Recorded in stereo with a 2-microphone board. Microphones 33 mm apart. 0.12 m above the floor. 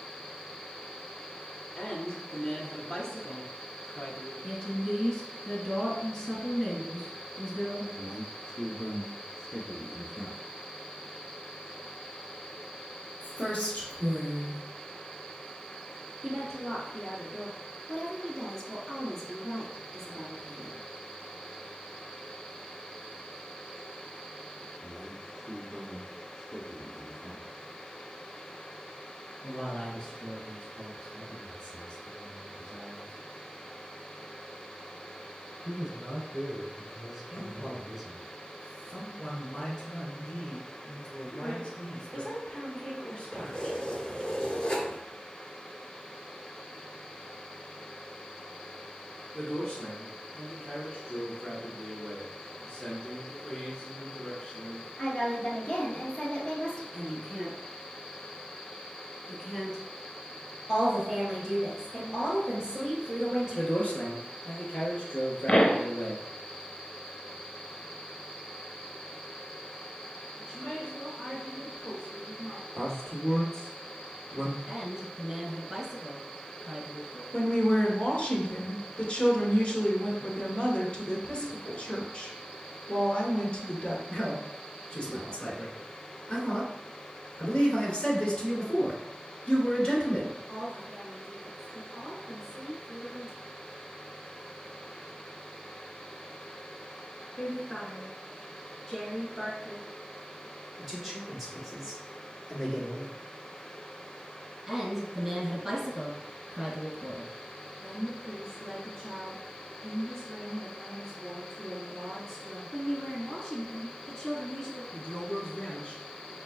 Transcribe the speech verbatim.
And the man had a bicycle, cried Ruth. Yet in these, their dark and subtle names, was there a light still burned steadily in front. First grade. He meant to lock the outer door. Whatever he does will always be right, Isabel repeated. Light still burned steadily in front. While I was scoring these folks, I did not sense the woman's desires. He was not there because of communism. Someone might turn me into a white cheese. Was that a pound cake or starch? The door slammed, and the carriage drove rapidly away, descending the ways in the direction. I rallied them again and said that they must. And you can't. You can't. All the family do this, and all of them sleep through the winter. The door slammed, and the carriage drove rapidly away. Afterwards, when... And the man had a bicycle, cried Ruth. When we were in Washington, the children usually went with their mother to the Episcopal church, while I went to the Duck. No, she smiled slightly. I thought, I believe I have said this to you before. You were a gentleman. All the family do this, and all can sleep through the winter. thirty-five. Jerry Barker. Two children's faces. And they get away. And the man had a bicycle, cried the reporter. Then the priest led the child in his ring and Ernest wore to a broad square. When we were in Washington, the children usually... The Gilberts vanished.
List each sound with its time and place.
1.8 s a woman speaking: 20° left (ahead or behind), 1.2 m
4.4 s a woman speaking: 20° left (ahead or behind), 1.3 m
8.0 s a man speaking: 20° left (ahead or behind), 1.4 m
13.2 s a woman speaking: 25° left (ahead or behind), 1.9 m
16.2 s a woman speaking: centre (ahead or behind), 2 m
17.9 s a woman speaking: 10° left (ahead or behind), 1.7 m
24.8 s a man speaking: 10° right (ahead or behind), 1.1 m
29.4 s a man speaking: 25° left (ahead or behind), 1.8 m
35.6 s a man speaking: 10° right (ahead or behind), 1.1 m
37.3 s a man speaking: 20° left (ahead or behind), 1.1 m
41.3 s a woman speaking: 35° left (ahead or behind), 2 m
43.3 s keys jangling: 30° left (ahead or behind), 1.0 m
49.3 s a man speaking: 15° left (ahead or behind), 1.4 m
55.0 s a woman speaking: 25° left (ahead or behind), 1.8 m
56.9 s a woman speaking: 15° left (ahead or behind), 1.2 m
60.7 s a woman speaking: 30° right (ahead or behind), 1.5 m
63.5 s a man speaking: 45° left (ahead or behind), 1.9 m
65.5 s a pop: 40° left (ahead or behind), 0.7 m
70.4 s a woman speaking: 20° left (ahead or behind), 1.4 m
72.7 s a man speaking: 10° left (ahead or behind), 2.5 m
74.7 s a woman speaking: 15° right (ahead or behind), 1.4 m
77.3 s a woman speaking: 35° left (ahead or behind), 1.3 m
84.1 s a man speaking: 25° left (ahead or behind), 1.8 m
90.5 s a woman speaking: 25° right (ahead or behind), 1.8 m
97.4 s a woman speaking: 20° left (ahead or behind), 1.2 m
100.8 s a man speaking: 5° right (ahead or behind), 2.0 m
104.7 s a woman speaking: 15° right (ahead or behind), 1.5 m
107.8 s a woman speaking: 5° left (ahead or behind), 1.3 m
112.7 s a woman speaking: 20° left (ahead or behind), 1.5 m
114.9 s a woman speaking: 35° left (ahead or behind), 1.5 m